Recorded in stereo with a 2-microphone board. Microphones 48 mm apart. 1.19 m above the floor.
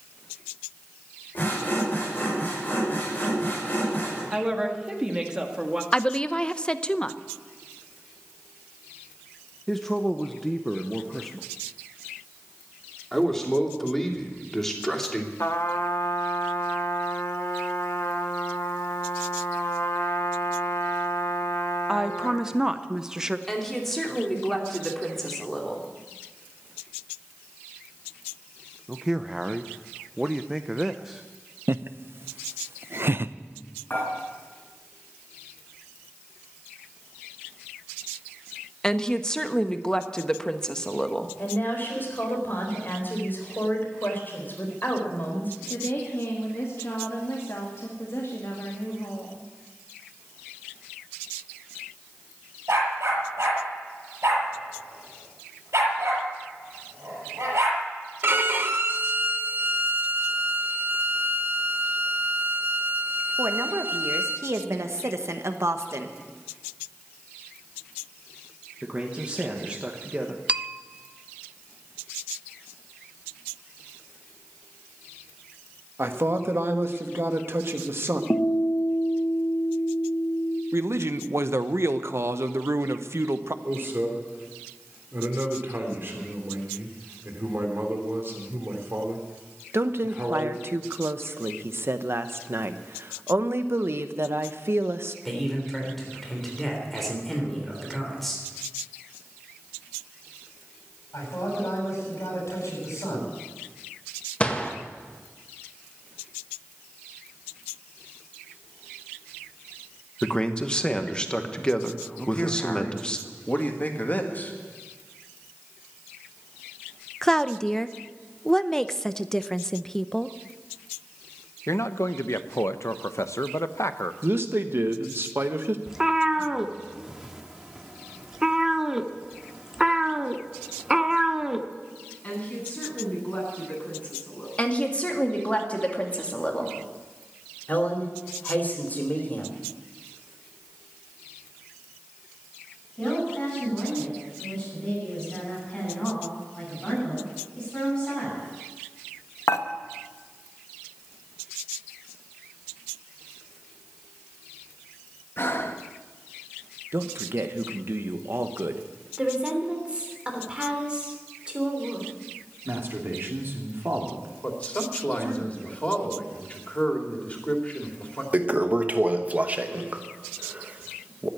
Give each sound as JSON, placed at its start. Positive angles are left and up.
{"t": 1.4, "sound": "sawing", "side_deg": 40, "distance_m": 6.0}
{"t": 4.3, "sound": "a woman speaking", "side_deg": -20, "distance_m": 1.7}
{"t": 5.9, "sound": "a woman speaking", "side_deg": 20, "distance_m": 0.6}
{"t": 9.7, "sound": "a man speaking", "side_deg": 5, "distance_m": 0.8}
{"t": 13.1, "sound": "a man speaking", "side_deg": 10, "distance_m": 2.5}
{"t": 15.4, "sound": "a trumpet", "side_deg": 70, "distance_m": 1.2}
{"t": 21.9, "sound": "a woman speaking", "side_deg": -10, "distance_m": 0.8}
{"t": 23.5, "sound": "a woman speaking", "side_deg": 5, "distance_m": 3.0}
{"t": 28.9, "sound": "a man speaking", "side_deg": -10, "distance_m": 0.6}
{"t": 31.7, "sound": "laughter", "side_deg": -55, "distance_m": 0.6}
{"t": 33.9, "sound": "dishes clattering", "side_deg": 40, "distance_m": 8.0}
{"t": 38.8, "sound": "a woman speaking", "side_deg": 15, "distance_m": 1.0}
{"t": 41.4, "sound": "a woman speaking", "side_deg": 45, "distance_m": 4.0}
{"t": 45.7, "sound": "a woman speaking", "side_deg": 70, "distance_m": 2.5}
{"t": 52.7, "sound": "a dog barking", "side_deg": -70, "distance_m": 6.5}
{"t": 58.2, "sound": "a violin", "side_deg": -50, "distance_m": 1.3}
{"t": 63.4, "sound": "a woman speaking", "side_deg": -70, "distance_m": 1.4}
{"t": 68.8, "sound": "a man speaking", "side_deg": -25, "distance_m": 1.4}
{"t": 70.5, "sound": "a bell", "side_deg": -25, "distance_m": 0.6}
{"t": 76.0, "sound": "a man speaking", "side_deg": -55, "distance_m": 1.3}
{"t": 78.3, "sound": "a guitar", "side_deg": 55, "distance_m": 1.3}
{"t": 80.7, "sound": "a man speaking", "side_deg": -65, "distance_m": 0.8}
{"t": 83.6, "sound": "a man speaking", "side_deg": -50, "distance_m": 3.0}
{"t": 89.7, "sound": "a woman speaking", "side_deg": -60, "distance_m": 0.9}
{"t": 95.2, "sound": "a man speaking", "side_deg": 5, "distance_m": 3.5}
{"t": 101.1, "sound": "a man speaking", "side_deg": 75, "distance_m": 9.0}
{"t": 104.4, "sound": "a gunshot", "side_deg": 25, "distance_m": 1.6}
{"t": 110.2, "sound": "a man speaking", "side_deg": 20, "distance_m": 1.2}
{"t": 112.2, "sound": "a man speaking", "side_deg": 35, "distance_m": 1.8}
{"t": 117.2, "sound": "a woman speaking", "side_deg": 10, "distance_m": 0.6}
{"t": 121.7, "sound": "a man speaking", "side_deg": 85, "distance_m": 0.8}
{"t": 124.2, "sound": "a man speaking", "side_deg": -55, "distance_m": 1.1}
{"t": 125.9, "sound": "a cat meowing", "side_deg": -10, "distance_m": 0.8}
{"t": 132.2, "sound": "a woman speaking", "side_deg": 25, "distance_m": 9.5}
{"t": 134.6, "sound": "a woman speaking", "side_deg": 25, "distance_m": 2.5}
{"t": 137.7, "sound": "a man speaking", "side_deg": 40, "distance_m": 2.5}
{"t": 143.0, "sound": "a woman speaking", "side_deg": 20, "distance_m": 9.5}
{"t": 149.5, "sound": "dishes clattering", "side_deg": 80, "distance_m": 0.9}
{"t": 155.4, "sound": "breathing", "side_deg": 55, "distance_m": 0.9}
{"t": 156.9, "sound": "a man speaking", "side_deg": -55, "distance_m": 1.1}
{"t": 159.2, "sound": "a woman speaking", "side_deg": -20, "distance_m": 3.0}
{"t": 162.7, "sound": "a man speaking", "side_deg": -55, "distance_m": 3.0}
{"t": 164.4, "sound": "a man speaking", "side_deg": 30, "distance_m": 2.5}
{"t": 168.3, "sound": "a toilet flushing", "side_deg": -35, "distance_m": 0.9}